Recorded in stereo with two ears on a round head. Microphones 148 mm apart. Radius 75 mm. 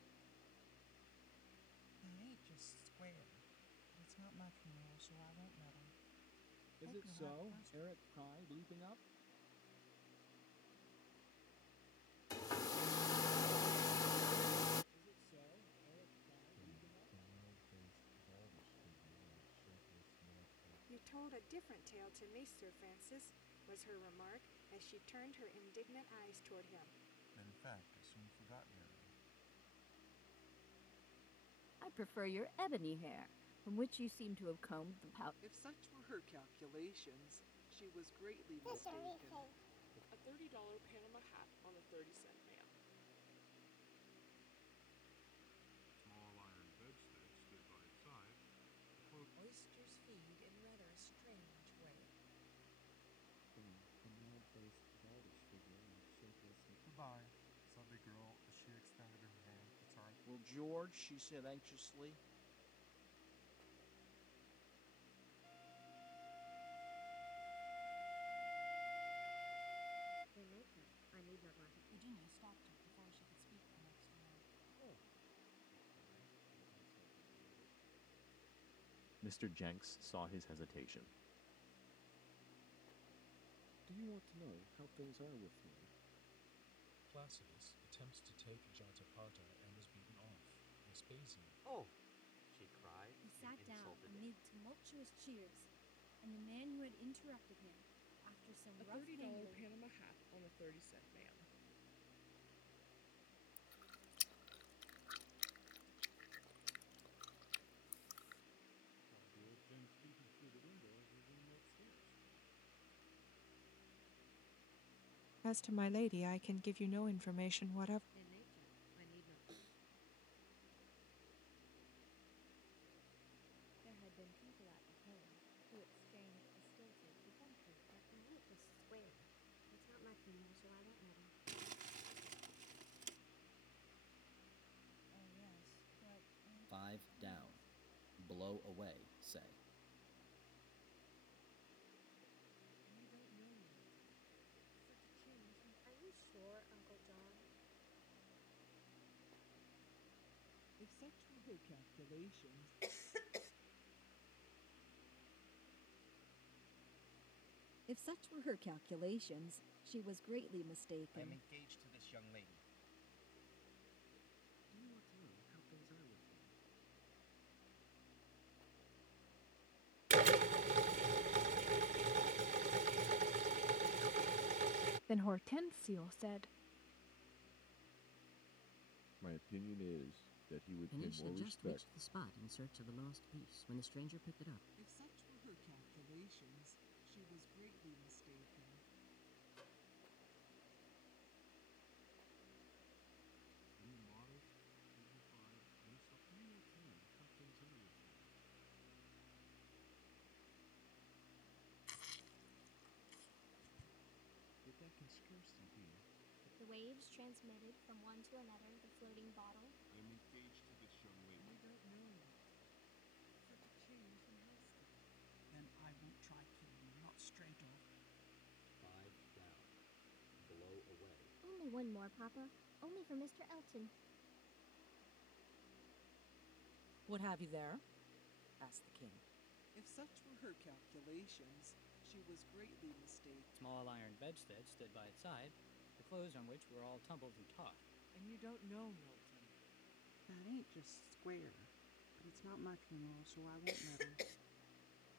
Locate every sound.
2.0 s a woman speaking: 60° left (ahead or behind); by 7.8 s 20° left (ahead or behind)
6.8 s a man speaking: 25° right (ahead or behind)
12.3 s a hair dryer: 20° left (ahead or behind)
14.9 s a man speaking: 45° left (ahead or behind)
16.6 s a man speaking: 45° left (ahead or behind)
20.9 s a woman speaking: 55° left (ahead or behind)
27.4 s a man speaking: 25° left (ahead or behind)
31.8 s a woman speaking: 10° left (ahead or behind)
35.4 s a woman speaking: 5° right (ahead or behind)
38.6 s a child speaking: 5° left (ahead or behind)
40.1 s a woman speaking: 45° left (ahead or behind)
46.0 s a man speaking: 10° left (ahead or behind)
49.4 s a woman speaking: 65° right (ahead or behind)
53.6 s a man speaking: 50° left (ahead or behind)
56.9 s a man speaking: 15° left (ahead or behind)
60.3 s a man speaking: 5° right (ahead or behind)
65.4 s a flute: centre (ahead or behind)
70.3 s a woman speaking: 15° left (ahead or behind)
71.9 s a woman speaking: 30° right (ahead or behind)
74.8 s a man speaking: 50° left (ahead or behind)
79.2 s a man speaking: 20° left (ahead or behind)
83.9 s a man speaking: 35° right (ahead or behind)
87.1 s a man speaking: 35° right (ahead or behind)
91.7 s a man speaking: 5° right (ahead or behind)
93.2 s a woman speaking: 45° right (ahead or behind)
98.8 s a woman speaking: 55° left (ahead or behind)
103.6 s chewing: 75° left (ahead or behind)
109.1 s a man speaking: 90° left
115.4 s a woman speaking: 40° left (ahead or behind)
118.1 s a woman speaking: 80° left
119.5 s a snare drum: 25° right (ahead or behind)
123.8 s a woman speaking: 10° left (ahead or behind)
128.1 s a woman speaking: 70° left (ahead or behind)
131.5 s crumpling: 50° right (ahead or behind)
135.1 s a woman speaking: 40° left (ahead or behind)
136.7 s a man speaking: 30° right (ahead or behind)
142.8 s a woman speaking: 70° left (ahead or behind)
145.8 s a woman speaking: 20° right (ahead or behind)
150.8 s a woman speaking: 40° left (ahead or behind)
152.8 s a cough: 15° left (ahead or behind)
157.9 s a woman speaking: 30° right (ahead or behind)
161.1 s a man speaking: 60° left (ahead or behind)
164.7 s a man speaking: 85° left
170.1 s a drill: 50° right (ahead or behind)
175.1 s a woman speaking: 5° left (ahead or behind)
179.2 s a man speaking: 35° left (ahead or behind)
180.9 s a man speaking: 25° left (ahead or behind)
184.8 s a woman speaking: 40° right (ahead or behind)
189.5 s a microwave: 5° left (ahead or behind)
193.8 s a man speaking: 30° left (ahead or behind)
196.3 s a man speaking: 55° left (ahead or behind)
201.9 s a splash: 85° left
204.7 s a man speaking: 55° left (ahead or behind)
206.6 s a woman speaking: 40° right (ahead or behind)
209.9 s a man speaking: 30° left (ahead or behind)
211.3 s a woman speaking: 75° left (ahead or behind)
215.5 s a woman speaking: 75° left (ahead or behind)
218.8 s a man speaking: 45° left (ahead or behind)
221.4 s a woman speaking: 25° right (ahead or behind)
227.1 s a woman speaking: 30° right (ahead or behind)
229.8 s a woman speaking: 40° left (ahead or behind)
233.6 s a man speaking: 40° left (ahead or behind)
238.1 s a woman speaking: 10° left (ahead or behind)
240.3 s a woman speaking: 75° left (ahead or behind)
243.7 s a cough: 60° left (ahead or behind)